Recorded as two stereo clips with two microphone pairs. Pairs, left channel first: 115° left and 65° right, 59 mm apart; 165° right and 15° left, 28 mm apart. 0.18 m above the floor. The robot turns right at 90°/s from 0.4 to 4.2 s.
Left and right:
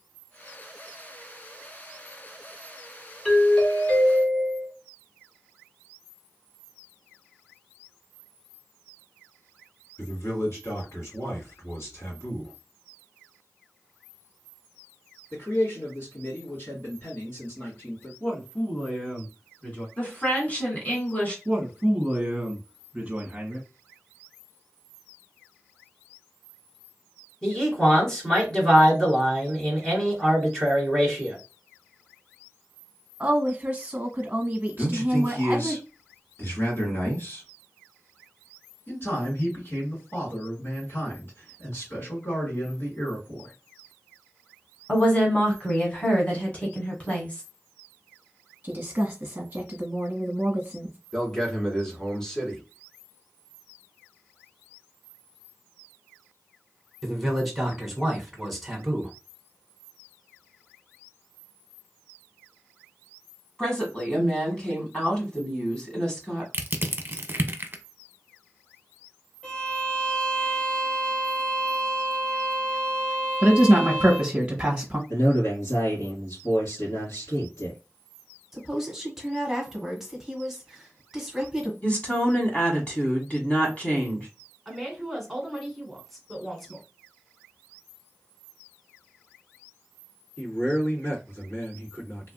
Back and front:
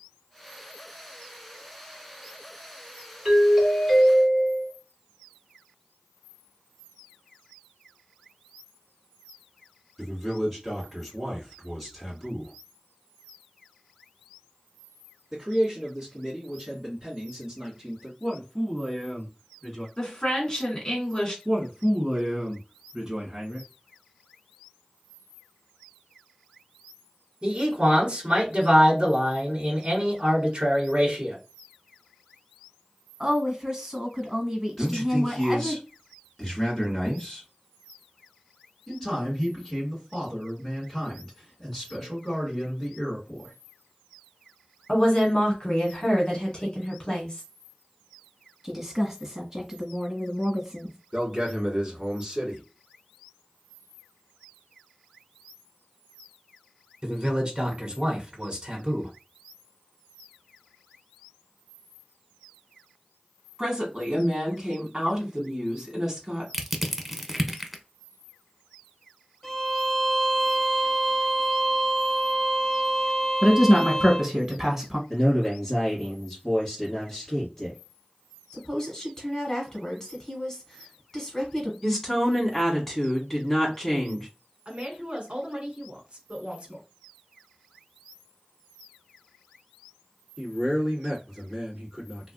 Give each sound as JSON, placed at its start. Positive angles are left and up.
{"t": 3.2, "sound": "a doorbell", "azimuth_deg": 40, "distance_m": 1.7}
{"t": 10.0, "sound": "a man speaking", "azimuth_deg": 100, "distance_m": 2.5}
{"t": 15.3, "sound": "a man speaking", "azimuth_deg": 75, "distance_m": 2.5}
{"t": 18.2, "sound": "a man speaking", "azimuth_deg": 100, "distance_m": 1.7}
{"t": 20.0, "sound": "a woman speaking", "azimuth_deg": 155, "distance_m": 1.8}
{"t": 21.4, "sound": "a man speaking", "azimuth_deg": -30, "distance_m": 1.3}
{"t": 27.4, "sound": "a man speaking", "azimuth_deg": 45, "distance_m": 1.5}
{"t": 33.2, "sound": "a woman speaking", "azimuth_deg": -35, "distance_m": 1.1}
{"t": 34.8, "sound": "a man speaking", "azimuth_deg": 130, "distance_m": 2.5}
{"t": 38.9, "sound": "a man speaking", "azimuth_deg": 115, "distance_m": 2.5}
{"t": 44.9, "sound": "a woman speaking", "azimuth_deg": 165, "distance_m": 1.5}
{"t": 48.6, "sound": "a woman speaking", "azimuth_deg": -40, "distance_m": 1.1}
{"t": 51.1, "sound": "a man speaking", "azimuth_deg": 45, "distance_m": 1.3}
{"t": 57.0, "sound": "a man speaking", "azimuth_deg": 25, "distance_m": 1.5}
{"t": 63.6, "sound": "a woman speaking", "azimuth_deg": 55, "distance_m": 1.3}
{"t": 66.5, "sound": "crushing", "azimuth_deg": -75, "distance_m": 0.5}
{"t": 69.4, "sound": "a violin", "azimuth_deg": 160, "distance_m": 0.7}
{"t": 73.4, "sound": "a man speaking", "azimuth_deg": -25, "distance_m": 1.0}
{"t": 75.1, "sound": "a man speaking", "azimuth_deg": 120, "distance_m": 2.5}
{"t": 78.5, "sound": "a woman speaking", "azimuth_deg": -140, "distance_m": 1.3}
{"t": 81.8, "sound": "a woman speaking", "azimuth_deg": 130, "distance_m": 1.3}
{"t": 84.7, "sound": "a woman speaking", "azimuth_deg": 25, "distance_m": 1.4}
{"t": 90.4, "sound": "a man speaking", "azimuth_deg": 90, "distance_m": 2.5}